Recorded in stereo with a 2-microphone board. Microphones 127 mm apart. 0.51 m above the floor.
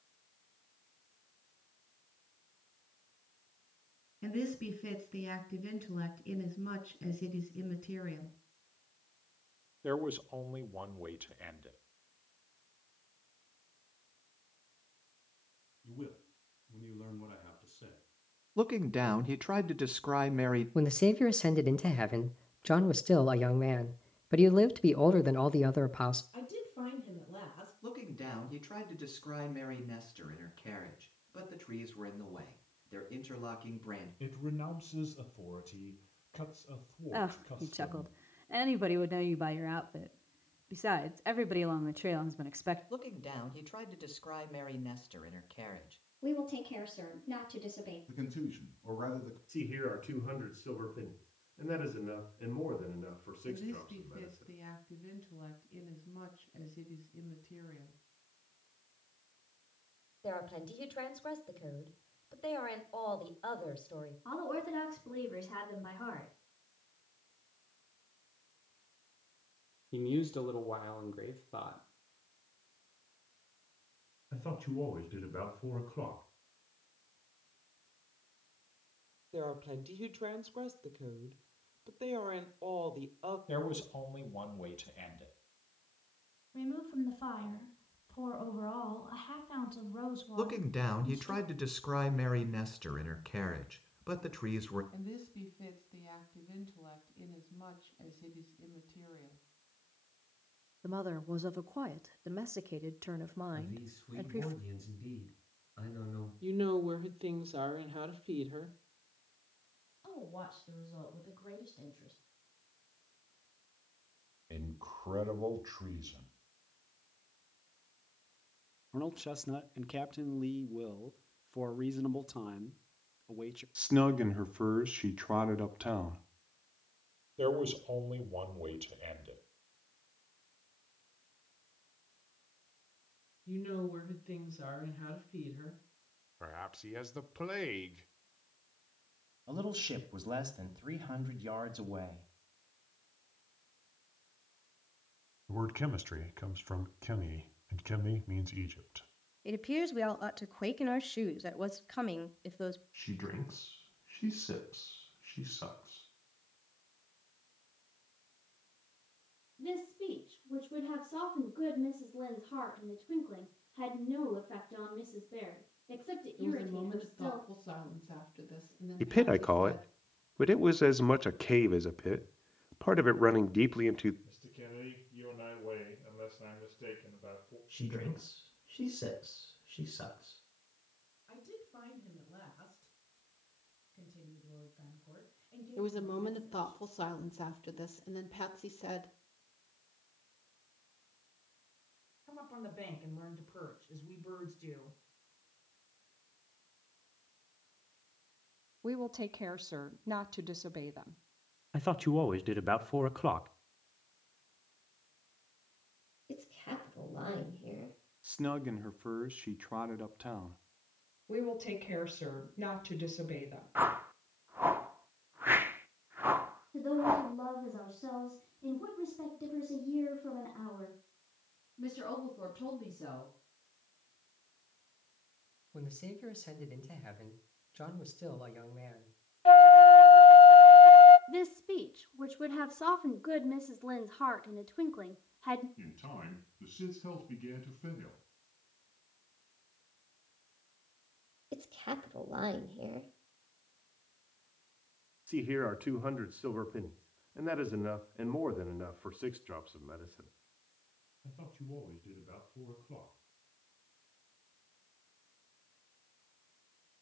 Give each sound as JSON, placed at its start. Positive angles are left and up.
{"t": 4.2, "sound": "a woman speaking", "side_deg": 75, "distance_m": 6.5}
{"t": 9.8, "sound": "a man speaking", "side_deg": -15, "distance_m": 0.9}
{"t": 15.8, "sound": "a man speaking", "side_deg": 55, "distance_m": 5.5}
{"t": 18.6, "sound": "a man speaking", "side_deg": -10, "distance_m": 0.7}
{"t": 20.8, "sound": "a man speaking", "side_deg": 5, "distance_m": 0.7}
{"t": 26.3, "sound": "a woman speaking", "side_deg": 50, "distance_m": 8.5}
{"t": 27.8, "sound": "a man speaking", "side_deg": 35, "distance_m": 7.0}
{"t": 34.2, "sound": "a man speaking", "side_deg": 60, "distance_m": 2.0}
{"t": 37.1, "sound": "a woman speaking", "side_deg": -20, "distance_m": 0.9}
{"t": 42.9, "sound": "a man speaking", "side_deg": 45, "distance_m": 1.7}
{"t": 46.2, "sound": "a woman speaking", "side_deg": 40, "distance_m": 9.5}
{"t": 48.1, "sound": "a man speaking", "side_deg": 60, "distance_m": 4.0}
{"t": 49.5, "sound": "a man speaking", "side_deg": 75, "distance_m": 6.0}
{"t": 53.5, "sound": "a woman speaking", "side_deg": 80, "distance_m": 3.5}
{"t": 60.2, "sound": "a woman speaking", "side_deg": 40, "distance_m": 3.0}
{"t": 64.2, "sound": "a woman speaking", "side_deg": 25, "distance_m": 6.5}
{"t": 69.9, "sound": "a man speaking", "side_deg": 45, "distance_m": 1.6}
{"t": 74.3, "sound": "a man speaking", "side_deg": 25, "distance_m": 7.0}
{"t": 79.3, "sound": "a woman speaking", "side_deg": -50, "distance_m": 1.7}
{"t": 83.5, "sound": "a man speaking", "side_deg": 70, "distance_m": 2.5}
{"t": 86.5, "sound": "a woman speaking", "side_deg": 45, "distance_m": 3.5}
{"t": 90.4, "sound": "a man speaking", "side_deg": 10, "distance_m": 1.8}
{"t": 94.9, "sound": "a woman speaking", "side_deg": 40, "distance_m": 3.5}
{"t": 100.8, "sound": "a woman speaking", "side_deg": -20, "distance_m": 0.8}
{"t": 103.5, "sound": "a man speaking", "side_deg": 30, "distance_m": 8.0}
{"t": 106.4, "sound": "a woman speaking", "side_deg": -50, "distance_m": 1.3}
{"t": 110.0, "sound": "a woman speaking", "side_deg": 35, "distance_m": 4.0}
{"t": 114.5, "sound": "a man speaking", "side_deg": -30, "distance_m": 2.5}
{"t": 118.9, "sound": "a man speaking", "side_deg": -5, "distance_m": 0.7}
{"t": 123.8, "sound": "a man speaking", "side_deg": -10, "distance_m": 1.1}
{"t": 127.4, "sound": "a man speaking", "side_deg": -50, "distance_m": 2.5}
{"t": 133.5, "sound": "a woman speaking", "side_deg": 80, "distance_m": 5.5}
{"t": 136.4, "sound": "a man speaking", "side_deg": -5, "distance_m": 1.1}
{"t": 139.5, "sound": "a man speaking", "side_deg": -35, "distance_m": 2.5}
{"t": 145.5, "sound": "a man speaking", "side_deg": -20, "distance_m": 1.2}
{"t": 149.4, "sound": "a woman speaking", "side_deg": 0, "distance_m": 0.9}
{"t": 152.9, "sound": "a man speaking", "side_deg": 20, "distance_m": 4.0}
{"t": 159.6, "sound": "a woman speaking", "side_deg": 40, "distance_m": 9.0}
{"t": 166.4, "sound": "a woman speaking", "side_deg": 40, "distance_m": 8.0}
{"t": 169.0, "sound": "a man speaking", "side_deg": 0, "distance_m": 0.7}
{"t": 174.2, "sound": "a man speaking", "side_deg": 45, "distance_m": 9.0}
{"t": 177.7, "sound": "a man speaking", "side_deg": 25, "distance_m": 7.0}
{"t": 181.3, "sound": "a woman speaking", "side_deg": 25, "distance_m": 8.0}
{"t": 185.8, "sound": "a woman speaking", "side_deg": 55, "distance_m": 1.7}
{"t": 192.3, "sound": "a woman speaking", "side_deg": 25, "distance_m": 7.0}
{"t": 198.8, "sound": "a woman speaking", "side_deg": -30, "distance_m": 0.8}
{"t": 201.7, "sound": "a man speaking", "side_deg": 0, "distance_m": 0.9}
{"t": 206.3, "sound": "a woman speaking", "side_deg": 50, "distance_m": 9.0}
{"t": 208.2, "sound": "a man speaking", "side_deg": -10, "distance_m": 0.8}
{"t": 211.3, "sound": "a woman speaking", "side_deg": 75, "distance_m": 6.5}
{"t": 213.8, "sound": "a whoosh", "side_deg": -15, "distance_m": 0.5}
{"t": 216.7, "sound": "a woman speaking", "side_deg": 25, "distance_m": 5.0}
{"t": 221.8, "sound": "a woman speaking", "side_deg": 30, "distance_m": 6.0}
{"t": 225.7, "sound": "a man speaking", "side_deg": 10, "distance_m": 3.5}
{"t": 229.4, "sound": "a flute", "side_deg": 50, "distance_m": 0.6}
{"t": 231.3, "sound": "a woman speaking", "side_deg": 5, "distance_m": 1.4}
{"t": 235.8, "sound": "a man speaking", "side_deg": 75, "distance_m": 5.0}
{"t": 241.5, "sound": "a woman speaking", "side_deg": -40, "distance_m": 1.6}
{"t": 245.3, "sound": "a man speaking", "side_deg": -10, "distance_m": 1.2}
{"t": 251.2, "sound": "a man speaking", "side_deg": 50, "distance_m": 7.5}